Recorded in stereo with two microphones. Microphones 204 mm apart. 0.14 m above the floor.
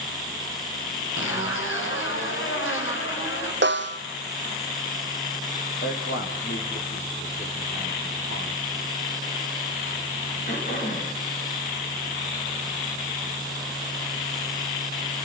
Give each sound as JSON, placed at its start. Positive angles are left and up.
{"t": 1.2, "sound": "a zipper", "side_deg": 80, "distance_m": 8.0}
{"t": 3.6, "sound": "a snare drum", "side_deg": -65, "distance_m": 1.7}
{"t": 5.8, "sound": "a man speaking", "side_deg": 60, "distance_m": 5.0}
{"t": 10.5, "sound": "throat clearing", "side_deg": 50, "distance_m": 10.0}